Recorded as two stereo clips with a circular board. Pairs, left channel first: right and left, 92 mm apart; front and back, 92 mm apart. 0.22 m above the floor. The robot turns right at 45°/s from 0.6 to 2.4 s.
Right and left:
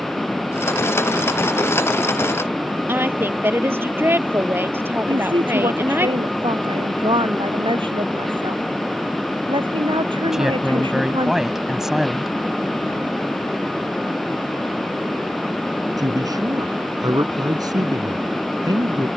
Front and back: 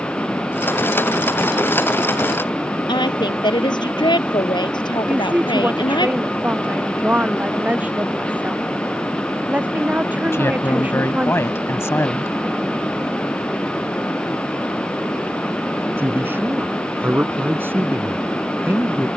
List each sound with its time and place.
2.9 s a woman speaking: 25° left
5.1 s a woman speaking: 105° left
10.3 s a woman speaking: 10° left
16.0 s a man speaking: 120° left